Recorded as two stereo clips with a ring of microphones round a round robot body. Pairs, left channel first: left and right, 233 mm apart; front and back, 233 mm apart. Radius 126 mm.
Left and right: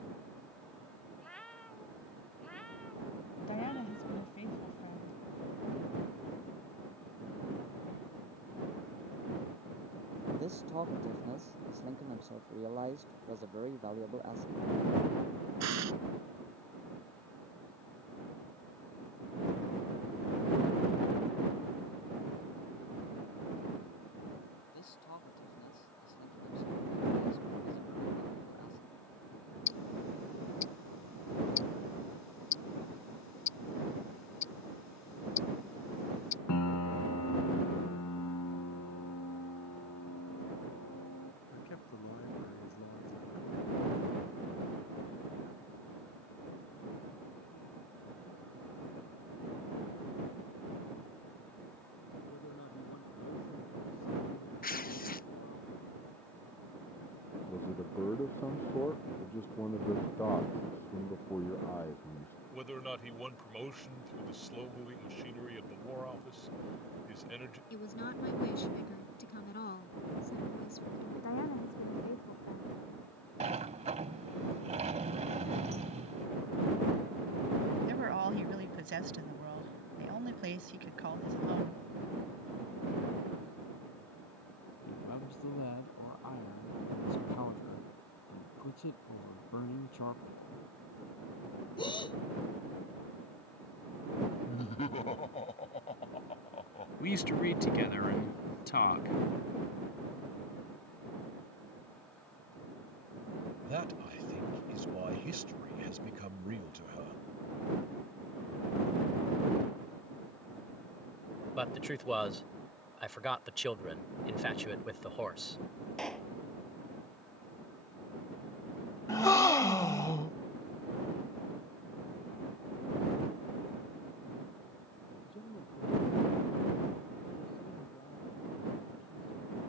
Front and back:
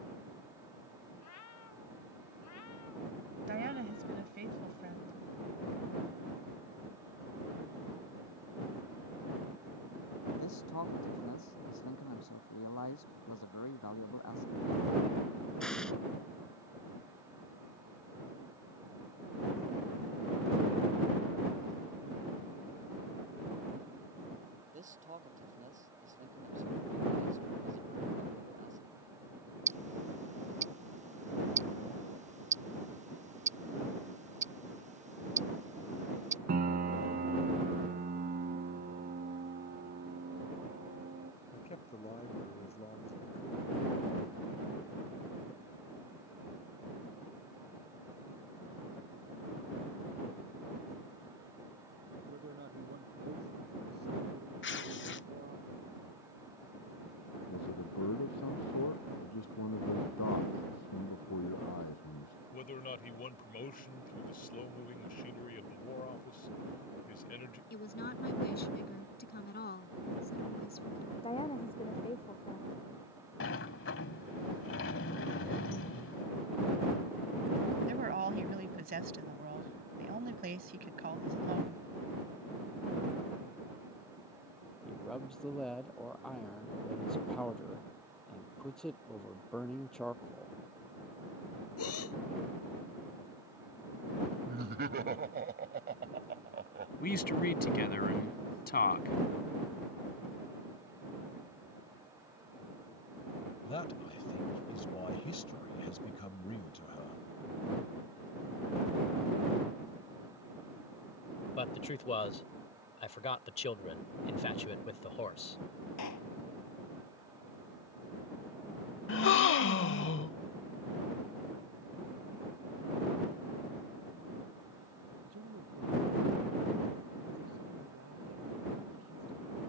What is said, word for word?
Diana has been a faithful friend. This talkativeness, as Lincoln himself realized, was a very valuable asset. This talkativeness, as Lincoln himself realized, was a very valuable asset. The library is locked. Whether or not we want to Was it a bird of some sort, or just one of those dots that swim before your eyes? Whether or not he won promotion through the slow-moving machinery of the War Office, his energy... It was not my wish, Vicar, to come at all, said a voice from the door. Diana has been a faithful friend. They were all he really possessed in the world, the only place he could call his home. He rubs the lead or iron in his powder and puts it over burning charcoal. We used to read together and talk. That, I think, is why history has become real to her. But the truth was, I forgot the children, infatuate with the horse.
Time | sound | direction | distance
1.2 | a cat meowing | 5° left | ?
3.5 | a woman speaking | 150° left | ?
10.4 | a man speaking | 25° right | ?
15.6 | an explosion | 85° right | ?
24.7 | a man speaking | 120° left | ?
29.7 | ticking | 120° left | ?
36.5 | a piano | 130° left | ?
41.5 | a man speaking | 65° left | ?
52.3 | a man speaking | 135° left | ?
54.6 | tearing paper | 40° left | ?
57.5 | a man speaking | 10° left | ?
62.5 | a man speaking | straight ahead | ?
67.7 | a woman speaking | 45° left | ?
71.2 | a woman speaking | 65° left | ?
73.4 | a sliding door | 35° right | ?
77.9 | a woman speaking | 130° right | ?
84.8 | a man speaking | 85° left | ?
91.8 | a gasp | 20° left | ?
94.5 | laughter | 150° left | ?
97.0 | a man speaking | 45° left | ?
103.7 | a man speaking | 60° right | ?
111.5 | a man speaking | straight ahead | ?
116.0 | a pop | 5° left | ?
119.1 | a gasp | 15° left | ?
125.2 | a man speaking | 160° left | ?